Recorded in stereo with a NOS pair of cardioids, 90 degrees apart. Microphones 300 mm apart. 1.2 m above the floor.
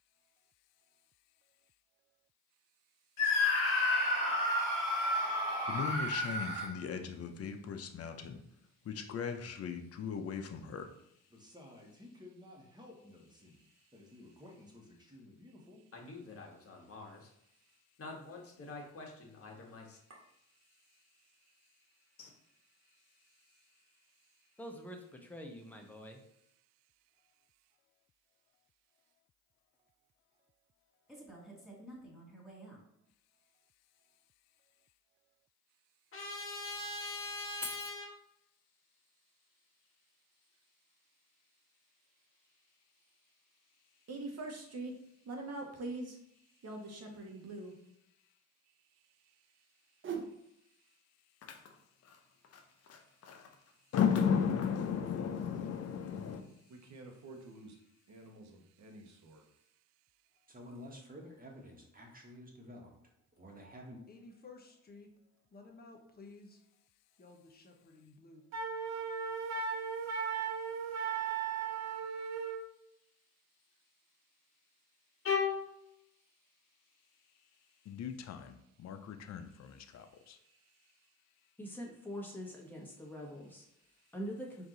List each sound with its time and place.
3.2 s a scream: 60° left, 0.9 m; by 6.7 s 30° right, 1.6 m
5.7 s a man speaking: 50° left, 0.7 m
11.3 s a man speaking: 15° right, 1.3 m
15.9 s a man speaking: 45° left, 1.4 m
20.1 s a clink: 45° right, 1.3 m
22.2 s a bird: 60° left, 1.1 m
24.6 s a man speaking: 5° left, 0.8 m
31.1 s a woman speaking: straight ahead, 2.5 m
36.1 s a trumpet: 40° left, 1.7 m
37.6 s a dropped coin: 5° right, 1.3 m
44.1 s a woman speaking: 50° right, 1.1 m
50.0 s a whoosh: 40° right, 0.7 m
51.4 s scissors: 50° left, 0.7 m
53.9 s a door slam: 50° left, 0.6 m
56.7 s a man speaking: 60° right, 1.0 m
60.5 s a man speaking: 25° right, 1.3 m
64.1 s a woman speaking: 30° left, 1.1 m
68.5 s a flute: 60° right, 0.7 m
75.2 s a violin: 45° left, 1.7 m
77.8 s a man speaking: 55° left, 0.6 m
81.6 s a woman speaking: 5° left, 1.4 m